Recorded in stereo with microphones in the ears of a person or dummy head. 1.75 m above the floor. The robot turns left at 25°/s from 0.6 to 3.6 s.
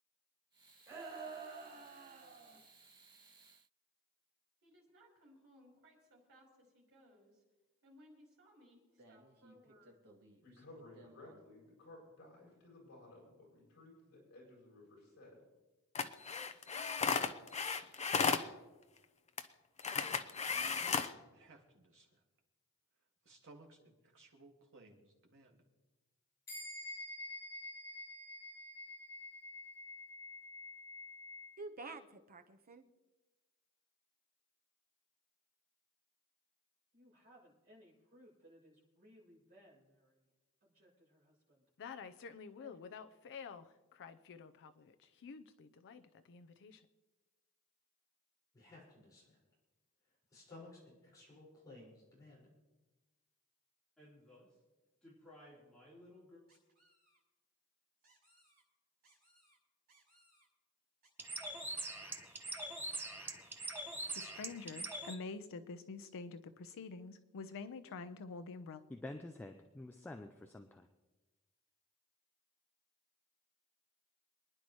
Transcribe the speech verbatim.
He does not come home quite so fast as he goes, and when he saw me, he Then stopped for he a picked up word. the leaves, put Recovering them on. correctly, the carp dived to the bottom, but returned to the edge of the river said, have to descend. The stomach's inexorable claims demand it. Too bad, said Parkinson. You haven't any proof that it is really them, Mary, objected her husband. That I certainly will, without fail, cried Fyodor Pavlovitch, hugely delighted at the invitation. We have to descend. The stomach's inexorable claims demand it. And thus deprive my little girl. The stranger, amazed at this new stage of the proceedings, was vainly trying to hold the umbrella. He bent his head and was silent for some time.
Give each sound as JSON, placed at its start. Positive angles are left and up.
{"t": 0.9, "sound": "a shout", "azimuth_deg": -15, "distance_m": 4.5}
{"t": 4.6, "sound": "a woman speaking", "side_deg": -65, "distance_m": 5.5}
{"t": 9.0, "sound": "a man speaking", "side_deg": -60, "distance_m": 2.5}
{"t": 10.4, "sound": "a man speaking", "side_deg": 60, "distance_m": 8.5}
{"t": 15.9, "sound": "a drill", "side_deg": 35, "distance_m": 0.7}
{"t": 21.3, "sound": "a man speaking", "side_deg": -70, "distance_m": 2.5}
{"t": 26.5, "sound": "a bell", "side_deg": 15, "distance_m": 5.0}
{"t": 31.6, "sound": "a woman speaking", "side_deg": -50, "distance_m": 1.1}
{"t": 36.9, "sound": "a woman speaking", "side_deg": -45, "distance_m": 7.0}
{"t": 41.8, "sound": "a woman speaking", "side_deg": 65, "distance_m": 0.8}
{"t": 48.5, "sound": "a man speaking", "side_deg": 20, "distance_m": 5.5}
{"t": 54.0, "sound": "a woman speaking", "side_deg": 5, "distance_m": 4.0}
{"t": 56.5, "sound": "a squeak", "side_deg": -55, "distance_m": 7.0}
{"t": 61.2, "sound": "a bird", "side_deg": -10, "distance_m": 0.8}
{"t": 64.2, "sound": "a woman speaking", "side_deg": 75, "distance_m": 0.9}
{"t": 68.9, "sound": "a man speaking", "side_deg": 10, "distance_m": 0.5}